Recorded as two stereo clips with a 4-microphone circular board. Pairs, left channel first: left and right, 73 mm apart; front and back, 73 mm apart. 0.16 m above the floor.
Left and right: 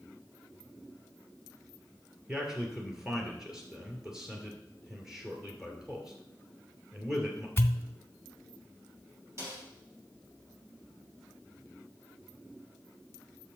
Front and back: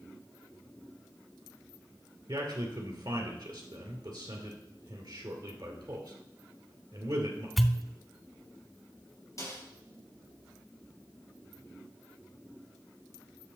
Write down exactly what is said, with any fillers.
He actually couldn't find it just then, but sent it him shortly by post. And with it,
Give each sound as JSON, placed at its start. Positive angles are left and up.
{"t": 2.3, "sound": "a man speaking", "azimuth_deg": -170, "distance_m": 2.5}
{"t": 7.6, "sound": "a pop", "azimuth_deg": 90, "distance_m": 0.6}
{"t": 9.4, "sound": "a snare drum", "azimuth_deg": -40, "distance_m": 3.5}